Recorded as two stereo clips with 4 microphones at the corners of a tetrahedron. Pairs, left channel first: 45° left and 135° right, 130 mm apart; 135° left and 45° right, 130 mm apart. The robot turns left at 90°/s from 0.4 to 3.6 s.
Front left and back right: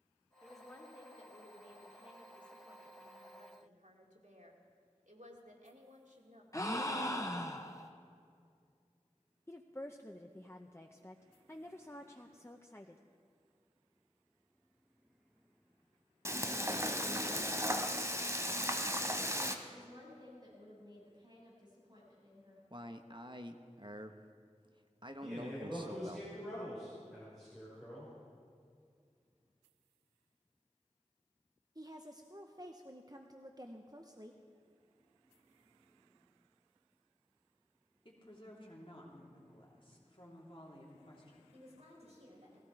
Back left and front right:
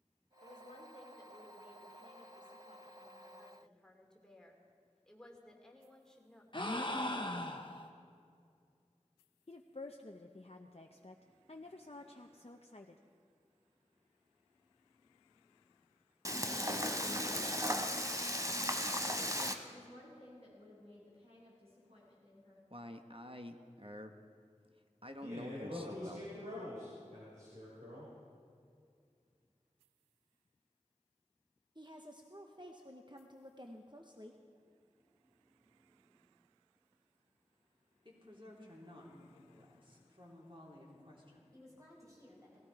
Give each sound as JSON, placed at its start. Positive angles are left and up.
{"t": 0.4, "sound": "a woman speaking", "azimuth_deg": 145, "distance_m": 2.5}
{"t": 6.5, "sound": "a gasp", "azimuth_deg": 100, "distance_m": 1.1}
{"t": 9.5, "sound": "a woman speaking", "azimuth_deg": 110, "distance_m": 0.6}
{"t": 16.2, "sound": "frying", "azimuth_deg": -90, "distance_m": 1.0}
{"t": 19.6, "sound": "a woman speaking", "azimuth_deg": -80, "distance_m": 7.0}
{"t": 22.7, "sound": "a man speaking", "azimuth_deg": -85, "distance_m": 1.1}
{"t": 25.2, "sound": "a man speaking", "azimuth_deg": -45, "distance_m": 5.0}
{"t": 31.8, "sound": "a woman speaking", "azimuth_deg": -85, "distance_m": 0.8}
{"t": 38.0, "sound": "a woman speaking", "azimuth_deg": 0, "distance_m": 3.5}
{"t": 41.5, "sound": "a woman speaking", "azimuth_deg": -110, "distance_m": 5.5}